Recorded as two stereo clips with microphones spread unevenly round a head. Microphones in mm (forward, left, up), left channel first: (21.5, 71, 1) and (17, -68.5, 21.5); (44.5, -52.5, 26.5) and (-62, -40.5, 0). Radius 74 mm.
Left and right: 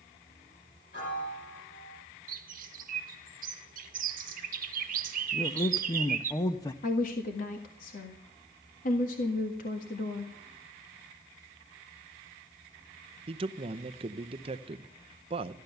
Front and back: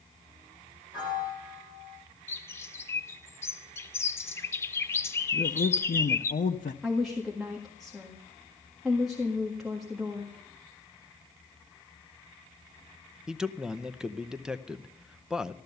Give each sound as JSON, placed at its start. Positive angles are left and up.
{"t": 0.9, "sound": "a piano", "azimuth_deg": 90, "distance_m": 9.5}
{"t": 2.3, "sound": "a bird", "azimuth_deg": -80, "distance_m": 1.2}
{"t": 5.3, "sound": "a man speaking", "azimuth_deg": 25, "distance_m": 0.7}
{"t": 6.8, "sound": "a woman speaking", "azimuth_deg": 90, "distance_m": 1.6}
{"t": 13.3, "sound": "a man speaking", "azimuth_deg": -130, "distance_m": 0.7}